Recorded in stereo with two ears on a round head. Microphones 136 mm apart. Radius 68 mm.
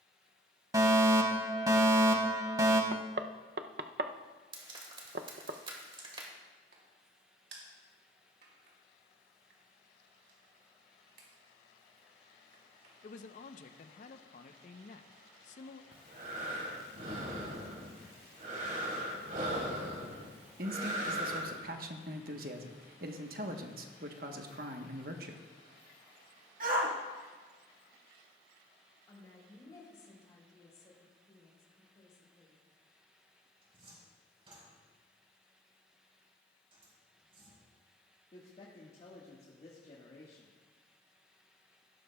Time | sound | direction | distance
0.7 | a fire alarm | 25° right (ahead or behind) | 1.3 m
2.9 | knocking | 65° right (ahead or behind) | 0.6 m
4.5 | frying | 30° right (ahead or behind) | 1.9 m
6.7 | a crack | 75° right (ahead or behind) | 3 m
13.0 | a man speaking | 50° left (ahead or behind) | 0.7 m
15.9 | breathing | 55° right (ahead or behind) | 2.5 m
20.6 | a man speaking | 60° right (ahead or behind) | 1.1 m
26.6 | a shout | 55° right (ahead or behind) | 1.7 m
29.1 | a woman speaking | 25° left (ahead or behind) | 3.5 m
33.6 | a cupboard door | 40° right (ahead or behind) | 4.5 m
38.3 | a man speaking | 40° left (ahead or behind) | 1.6 m